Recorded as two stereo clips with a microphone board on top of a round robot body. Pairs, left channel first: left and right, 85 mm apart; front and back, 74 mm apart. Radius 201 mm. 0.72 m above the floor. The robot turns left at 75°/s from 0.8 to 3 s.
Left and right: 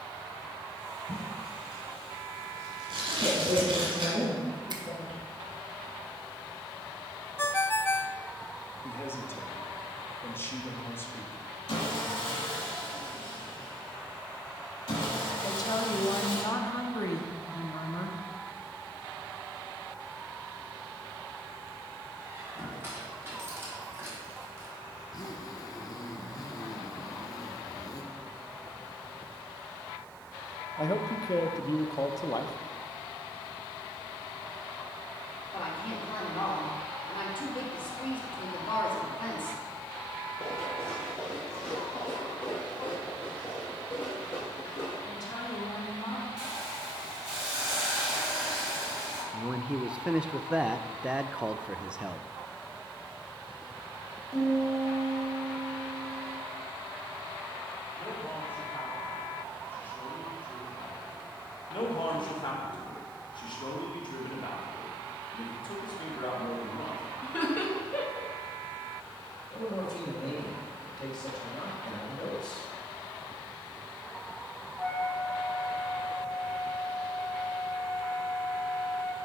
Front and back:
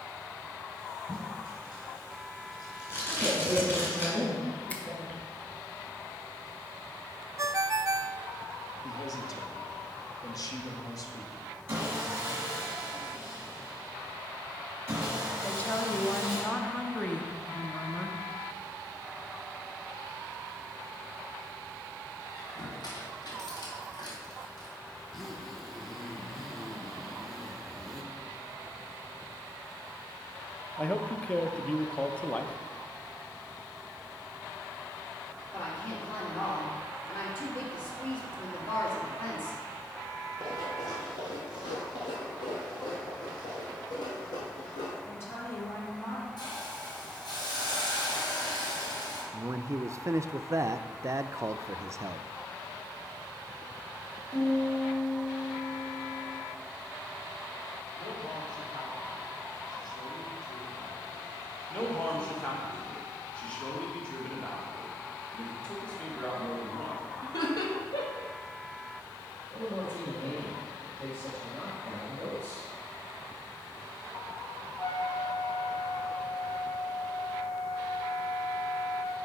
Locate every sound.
1.1 s tape being pulled: 80° left, 1.8 m; by 4.1 s 60° right, 1.8 m
3.1 s a woman speaking: 70° right, 3.5 m
4.7 s a finger snap: 70° right, 1.2 m
7.4 s a ringtone: 150° left, 0.5 m
8.8 s a man speaking: 25° left, 1.3 m
11.7 s sawing: 120° left, 1.6 m
15.4 s a woman speaking: 65° left, 1.1 m
22.2 s a squeak: 25° right, 2.5 m
25.0 s a zipper: 85° left, 1.2 m
30.8 s a man speaking: 65° left, 0.8 m
35.5 s a woman speaking: 60° left, 2.5 m
40.4 s running footsteps: 55° right, 0.8 m; by 45.0 s 25° left, 2.5 m
45.0 s a woman speaking: 55° left, 2.5 m
46.4 s a hiss: 10° right, 2.5 m
49.3 s a man speaking: 165° right, 0.5 m
54.3 s a piano: 5° right, 3 m
58.0 s a man speaking: 20° left, 2.5 m
61.7 s a man speaking: 75° left, 1.9 m
67.2 s laughter: 20° left, 2 m
69.5 s a man speaking: 55° left, 3 m
74.8 s a flute: 15° left, 0.9 m